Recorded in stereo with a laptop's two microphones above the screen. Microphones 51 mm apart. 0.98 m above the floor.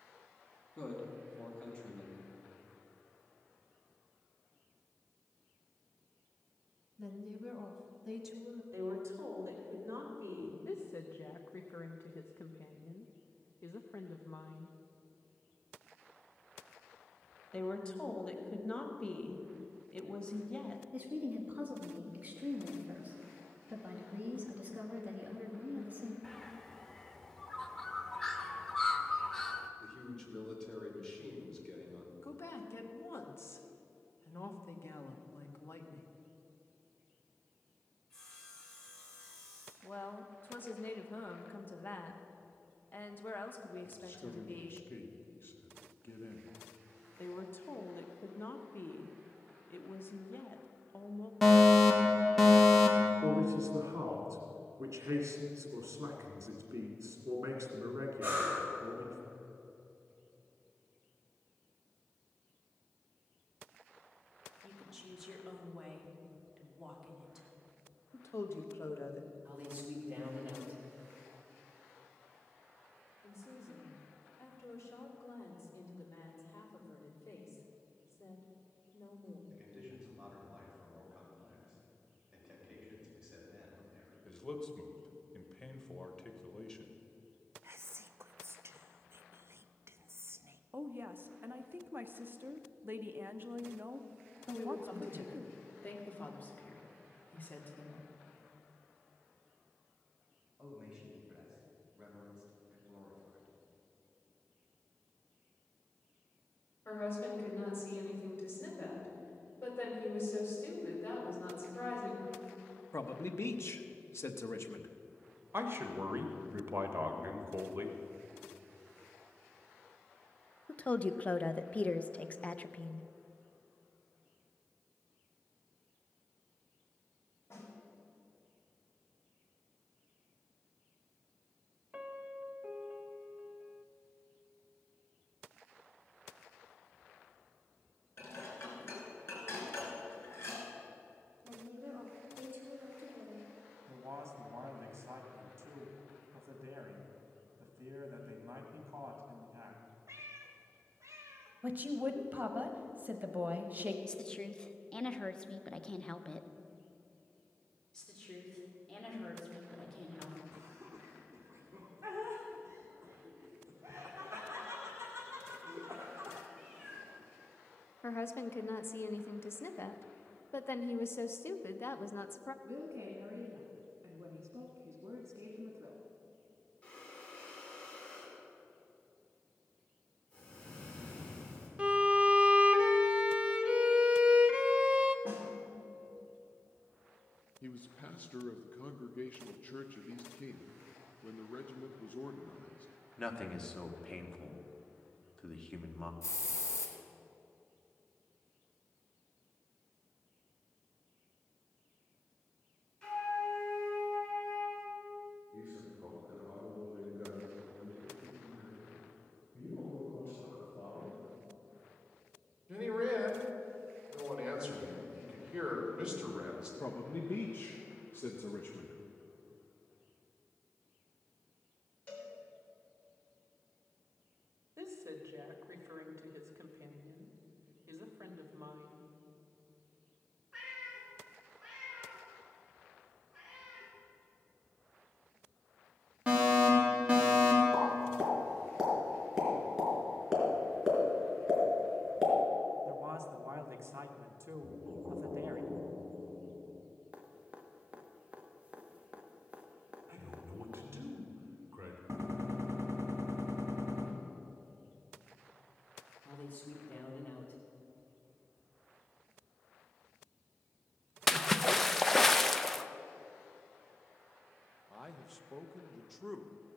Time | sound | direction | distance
0.8 | a man speaking | 20° left (ahead or behind) | 2 m
7.0 | a woman speaking | 5° right (ahead or behind) | 0.9 m
8.7 | a woman speaking | 65° right (ahead or behind) | 2.5 m
10.7 | a woman speaking | 55° left (ahead or behind) | 0.7 m
17.5 | a woman speaking | 20° left (ahead or behind) | 1.0 m
20.9 | a woman speaking | 30° right (ahead or behind) | 2 m
26.2 | a bird | 10° left (ahead or behind) | 0.6 m
29.8 | a man speaking | 15° left (ahead or behind) | 3 m
32.2 | a woman speaking | 60° left (ahead or behind) | 1.3 m
38.1 | sawing | 10° left (ahead or behind) | 3 m
39.8 | a woman speaking | 40° left (ahead or behind) | 1.2 m
43.8 | a man speaking | 45° left (ahead or behind) | 1.1 m
47.2 | a woman speaking | 45° left (ahead or behind) | 0.7 m
51.4 | a fire alarm | 5° left (ahead or behind) | 1.5 m
53.2 | a man speaking | 80° right | 2.0 m
58.2 | breathing | 30° right (ahead or behind) | 4.5 m
64.6 | a woman speaking | 5° right (ahead or behind) | 2.5 m
68.1 | a woman speaking | 60° left (ahead or behind) | 1.3 m
69.5 | a man speaking | 30° right (ahead or behind) | 3.5 m
73.2 | a woman speaking | 60° left (ahead or behind) | 2.5 m
79.5 | a man speaking | 15° right (ahead or behind) | 5.5 m
84.2 | a man speaking | 10° left (ahead or behind) | 1.0 m
87.6 | whispering | 55° right (ahead or behind) | 0.5 m
90.7 | a woman speaking | 45° right (ahead or behind) | 0.8 m
94.5 | a woman speaking | 35° left (ahead or behind) | 2.0 m
100.6 | a man speaking | 10° right (ahead or behind) | 4.5 m
106.8 | a woman speaking | 45° left (ahead or behind) | 4.5 m
112.9 | a man speaking | 55° left (ahead or behind) | 0.7 m
115.5 | a man speaking | 55° right (ahead or behind) | 1.2 m
120.7 | a woman speaking | 25° left (ahead or behind) | 0.5 m
127.5 | a snare drum | 55° left (ahead or behind) | 3 m
131.9 | a piano | 30° right (ahead or behind) | 0.9 m
138.2 | dishes clattering | 55° left (ahead or behind) | 4.5 m
141.4 | a woman speaking | 40° right (ahead or behind) | 3 m
143.9 | a man speaking | 60° right (ahead or behind) | 1.6 m
150.1 | a cat meowing | 70° right (ahead or behind) | 1.6 m
151.6 | a woman speaking | 35° right (ahead or behind) | 0.8 m
154.1 | a woman speaking | 15° left (ahead or behind) | 0.5 m
157.9 | a woman speaking | 15° left (ahead or behind) | 3 m
160.5 | laughter | 60° right (ahead or behind) | 1.8 m
166.5 | a cat meowing | 5° right (ahead or behind) | 4.5 m
168.0 | a woman speaking | 50° left (ahead or behind) | 0.6 m
172.6 | a woman speaking | 75° right (ahead or behind) | 1.6 m
176.8 | breathing | 25° left (ahead or behind) | 4 m
181.8 | a violin | 25° right (ahead or behind) | 0.5 m
185.2 | a snare drum | 35° right (ahead or behind) | 3 m
187.6 | a man speaking | 30° left (ahead or behind) | 0.6 m
193.2 | a man speaking | 15° left (ahead or behind) | 1.4 m
196.2 | a hiss | 70° left (ahead or behind) | 1.7 m
203.0 | a flute | 20° left (ahead or behind) | 4 m
205.5 | a man speaking | 25° right (ahead or behind) | 3 m
209.5 | a man speaking | 45° left (ahead or behind) | 4.5 m
212.7 | a man speaking | 15° right (ahead or behind) | 3 m
216.8 | a man speaking | 45° left (ahead or behind) | 1.0 m
222.1 | a cowbell | 30° left (ahead or behind) | 3.5 m
224.8 | a woman speaking | 75° right (ahead or behind) | 1.6 m
230.5 | a cat meowing | 5° right (ahead or behind) | 4.5 m
236.3 | a fire alarm | 20° right (ahead or behind) | 3 m
237.7 | a pop | 10° right (ahead or behind) | 3.5 m
242.8 | a man speaking | 60° right (ahead or behind) | 1.0 m
244.6 | knocking | 30° right (ahead or behind) | 4.5 m
247.1 | dripping | 25° right (ahead or behind) | 1.0 m
250.1 | a man speaking | 55° right (ahead or behind) | 2.5 m
252.1 | a gunshot | 70° right (ahead or behind) | 2 m
256.2 | a man speaking | 30° left (ahead or behind) | 0.8 m
261.3 | a splash | 5° left (ahead or behind) | 0.6 m
264.9 | a man speaking | centre (ahead or behind) | 0.9 m